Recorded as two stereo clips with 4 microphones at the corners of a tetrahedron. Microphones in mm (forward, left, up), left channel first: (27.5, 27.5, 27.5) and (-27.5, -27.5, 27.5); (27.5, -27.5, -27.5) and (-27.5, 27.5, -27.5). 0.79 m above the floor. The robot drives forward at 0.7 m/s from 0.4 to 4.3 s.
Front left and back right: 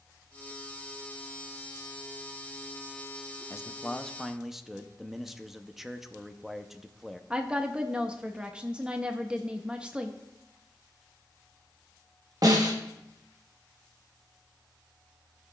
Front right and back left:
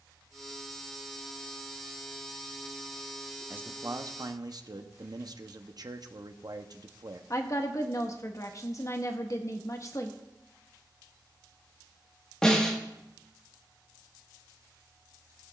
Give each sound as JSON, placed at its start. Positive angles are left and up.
{"t": 3.5, "sound": "a man speaking", "azimuth_deg": 75, "distance_m": 0.6}
{"t": 7.3, "sound": "a woman speaking", "azimuth_deg": -60, "distance_m": 0.7}
{"t": 12.4, "sound": "a snare drum", "azimuth_deg": -125, "distance_m": 1.3}